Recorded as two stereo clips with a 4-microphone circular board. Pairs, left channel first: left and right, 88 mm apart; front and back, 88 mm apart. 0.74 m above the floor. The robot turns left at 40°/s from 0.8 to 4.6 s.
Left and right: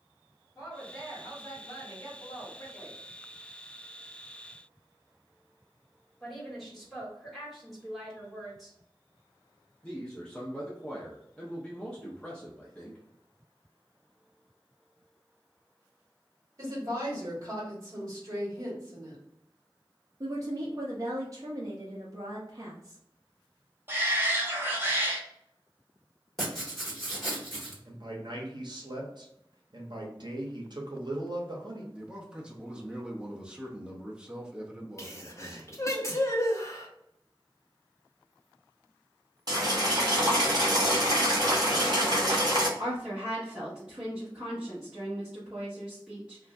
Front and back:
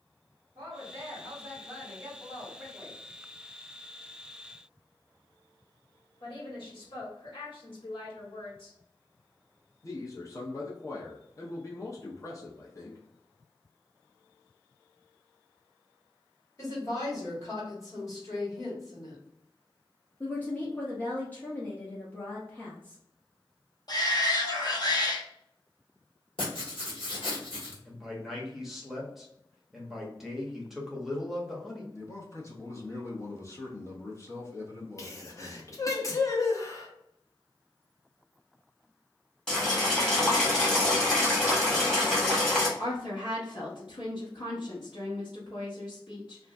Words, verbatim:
Forward there. How's that climbing? Get below, quickly. But even as she spoke, her actions belied her words. These are sung by the choir, and will be most impressive, I think. His advisor caught at some stray hints in it. We were to meet where the valley terminated in a broad pass. And by night he slept, and by day he took a little of the honey. The above principle is merely one of a certain number of self-evident logical principles. Arthur had felt a twinge of conscience during Mister Poyser's speech,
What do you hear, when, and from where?
0.6 s a woman speaking: 170° left, 1.4 m; by 3.0 s 80° left, 1.4 m
6.2 s a woman speaking: straight ahead, 1.5 m
9.8 s a man speaking: 20° left, 0.7 m
16.6 s a woman speaking: 45° right, 1.6 m
20.2 s a woman speaking: 65° right, 0.6 m
23.9 s a shout: 30° right, 0.9 m
26.4 s writing: 5° left, 1.2 m
27.9 s a man speaking: 95° right, 0.8 m
31.9 s a man speaking: 20° right, 0.7 m
35.0 s a sneeze: 40° left, 0.7 m
39.5 s boiling: 80° right, 1.2 m
42.8 s a woman speaking: 10° right, 1.2 m